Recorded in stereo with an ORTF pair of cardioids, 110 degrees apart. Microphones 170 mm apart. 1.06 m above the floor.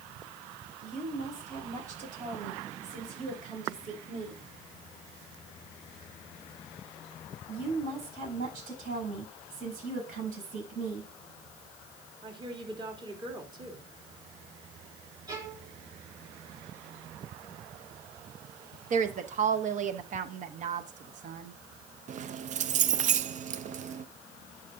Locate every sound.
0.8 s a woman speaking: 50° right, 6 m
7.5 s a woman speaking: 55° right, 6.5 m
12.2 s a woman speaking: 30° right, 3 m
15.3 s a violin: 25° right, 5.5 m
18.9 s a woman speaking: 45° right, 0.8 m
22.1 s keys jangling: 45° right, 0.5 m